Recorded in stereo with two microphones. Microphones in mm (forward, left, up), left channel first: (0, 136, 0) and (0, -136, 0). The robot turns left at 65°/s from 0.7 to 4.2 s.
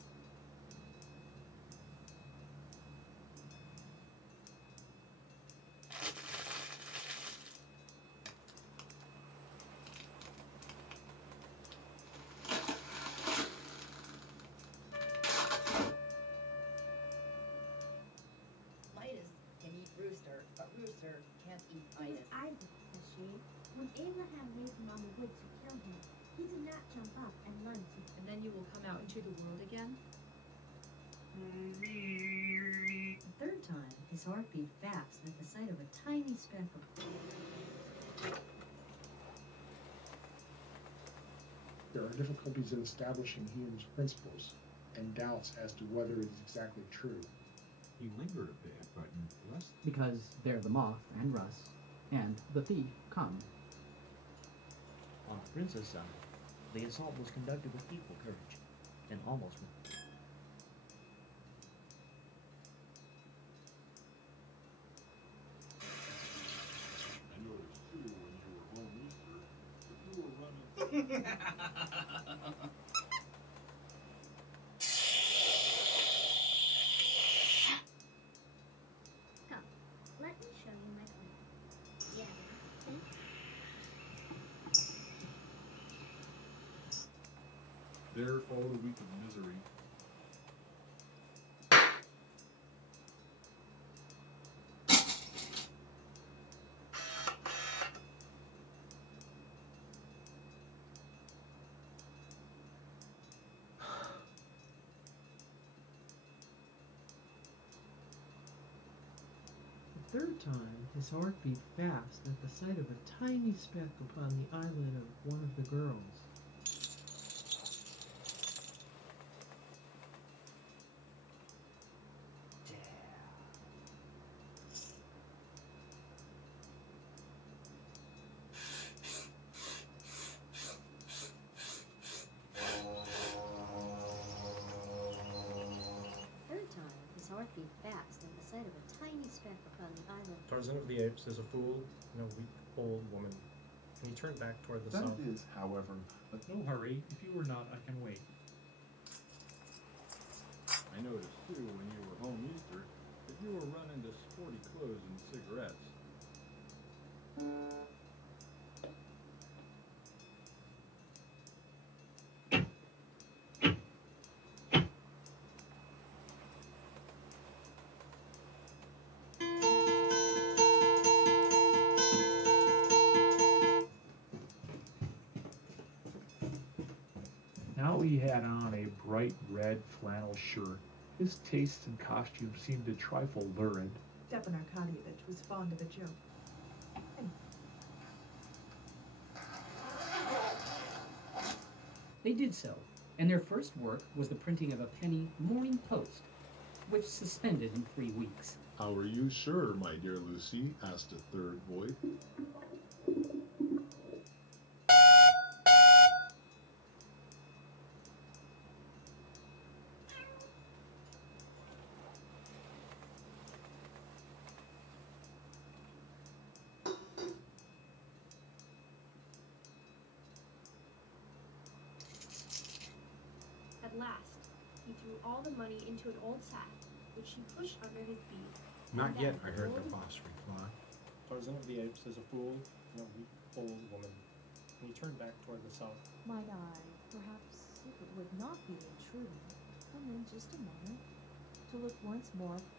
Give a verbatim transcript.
Midas can eat Rooster, but Rooster can't eat Midas. It was Ivy, says she. When Abraham waved him on the wood to kill him, he did not jump up and run to him. And then you will come out into the world again? The third time, his heart beat fast at the sight of a tiny speck of... There are difficulties in establishing Hume's principles, and doubts as to whether it is exactly true. He lingered a bit, but Russ... Because they're the moth and Russ, and the thief come. On the Princess side, the assault was conducted with equal courage, and almost with... I noticed too when you were home Easter, that you were running... Come, let me show you my plan. Yeah, see? There followed a week of misery. The third time, his heart beat fast at the sight of a tiny speck upon the eyelid of one of the girls. Heart beat fast at the sight of a tiny speck upon the island. Tarzan of the Apes is a fool and a weak old woman. And he turned back toward the that south. That is, however, but no hurry. If you were not, I can wait. I noticed too when you were home Easter that you were running to sporty clothes and cigarettes. Now he had on a bright red flannel shirt. His tastes in costume seemed a trifle lurid. Stepan Arkadyevitch was fond of a joke. They did so, and their first work was the printing of a penny Morning Post, which suspended in three weeks. How are you sure, my dear Lucy? Asked a third voice. At last, he threw all the money into an old sack, which he pushed under his beard. Not yet, I heard the boss reply. Tarzan of the Apes is a fool and a weak old woman. And he turned back toward the south. Might I, perhaps, if it would not be intruding, come in just a moment to look once more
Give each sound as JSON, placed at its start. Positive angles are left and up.
{"t": 5.9, "sound": "crumpling", "side_deg": -5, "distance_m": 1.1}
{"t": 8.2, "sound": "a crack", "side_deg": 0, "distance_m": 1.8}
{"t": 14.9, "sound": "a trumpet", "side_deg": 55, "distance_m": 1.2}
{"t": 18.9, "sound": "a woman speaking", "side_deg": -40, "distance_m": 3.0}
{"t": 22.0, "sound": "a woman speaking", "side_deg": -30, "distance_m": 2.5}
{"t": 28.2, "sound": "a woman speaking", "side_deg": -45, "distance_m": 1.7}
{"t": 31.3, "sound": "singing", "side_deg": -25, "distance_m": 2.5}
{"t": 33.2, "sound": "a woman speaking", "side_deg": -45, "distance_m": 3.0}
{"t": 37.0, "sound": "a drawer", "side_deg": -45, "distance_m": 3.5}
{"t": 41.9, "sound": "a man speaking", "side_deg": 30, "distance_m": 1.3}
{"t": 48.0, "sound": "a man speaking", "side_deg": -40, "distance_m": 3.0}
{"t": 49.8, "sound": "a man speaking", "side_deg": -70, "distance_m": 0.6}
{"t": 55.3, "sound": "a man speaking", "side_deg": 35, "distance_m": 0.7}
{"t": 59.8, "sound": "a clink", "side_deg": -55, "distance_m": 1.9}
{"t": 65.8, "sound": "a running tap", "side_deg": -65, "distance_m": 1.8}
{"t": 67.3, "sound": "a man speaking", "side_deg": -25, "distance_m": 4.0}
{"t": 70.8, "sound": "laughter", "side_deg": -25, "distance_m": 3.0}
{"t": 72.9, "sound": "a squeak", "side_deg": -50, "distance_m": 0.5}
{"t": 74.8, "sound": "a hiss", "side_deg": 15, "distance_m": 1.5}
{"t": 79.5, "sound": "a woman speaking", "side_deg": -40, "distance_m": 1.9}
{"t": 82.0, "sound": "a bird", "side_deg": 65, "distance_m": 0.8}
{"t": 88.1, "sound": "a man speaking", "side_deg": -45, "distance_m": 2.0}
{"t": 91.7, "sound": "a clap", "side_deg": 55, "distance_m": 0.7}
{"t": 94.9, "sound": "breaking glass", "side_deg": -20, "distance_m": 3.5}
{"t": 96.9, "sound": "a camera shutter", "side_deg": -55, "distance_m": 0.7}
{"t": 103.8, "sound": "breathing", "side_deg": -25, "distance_m": 2.0}
{"t": 110.0, "sound": "a woman speaking", "side_deg": 45, "distance_m": 0.7}
{"t": 116.7, "sound": "keys jangling", "side_deg": -60, "distance_m": 0.6}
{"t": 122.7, "sound": "whispering", "side_deg": -15, "distance_m": 2.0}
{"t": 124.6, "sound": "chewing", "side_deg": 20, "distance_m": 1.2}
{"t": 128.5, "sound": "writing", "side_deg": -20, "distance_m": 2.5}
{"t": 132.6, "sound": "a bird", "side_deg": -30, "distance_m": 4.5}
{"t": 136.3, "sound": "a woman speaking", "side_deg": -10, "distance_m": 1.5}
{"t": 140.5, "sound": "a man speaking", "side_deg": -45, "distance_m": 1.1}
{"t": 144.9, "sound": "a man speaking", "side_deg": -10, "distance_m": 1.6}
{"t": 146.5, "sound": "a man speaking", "side_deg": 40, "distance_m": 1.3}
{"t": 149.1, "sound": "tearing paper", "side_deg": -5, "distance_m": 1.2}
{"t": 150.9, "sound": "a man speaking", "side_deg": -5, "distance_m": 0.8}
{"t": 157.4, "sound": "a piano", "side_deg": -15, "distance_m": 2.5}
{"t": 158.8, "sound": "footsteps", "side_deg": 45, "distance_m": 1.7}
{"t": 162.5, "sound": "a whoosh", "side_deg": -35, "distance_m": 1.7}
{"t": 169.4, "sound": "a guitar", "side_deg": -45, "distance_m": 1.9}
{"t": 173.9, "sound": "running footsteps", "side_deg": -55, "distance_m": 1.6}
{"t": 177.8, "sound": "a man speaking", "side_deg": -35, "distance_m": 2.0}
{"t": 184.3, "sound": "a woman speaking", "side_deg": -35, "distance_m": 3.0}
{"t": 186.3, "sound": "a zipper", "side_deg": -20, "distance_m": 2.5}
{"t": 192.2, "sound": "a man speaking", "side_deg": -30, "distance_m": 1.4}
{"t": 198.8, "sound": "a man speaking", "side_deg": 15, "distance_m": 0.7}
{"t": 202.0, "sound": "boiling", "side_deg": -5, "distance_m": 1.5}
{"t": 204.9, "sound": "an alarm", "side_deg": -30, "distance_m": 1.5}
{"t": 210.1, "sound": "a cat meowing", "side_deg": -30, "distance_m": 3.5}
{"t": 216.8, "sound": "dishes clattering", "side_deg": -40, "distance_m": 1.1}
{"t": 222.0, "sound": "a dropped coin", "side_deg": 0, "distance_m": 1.5}
{"t": 223.8, "sound": "a woman speaking", "side_deg": -50, "distance_m": 2.0}
{"t": 228.9, "sound": "a man speaking", "side_deg": 50, "distance_m": 0.9}
{"t": 231.3, "sound": "a man speaking", "side_deg": -25, "distance_m": 1.1}
{"t": 236.2, "sound": "a woman speaking", "side_deg": -10, "distance_m": 0.9}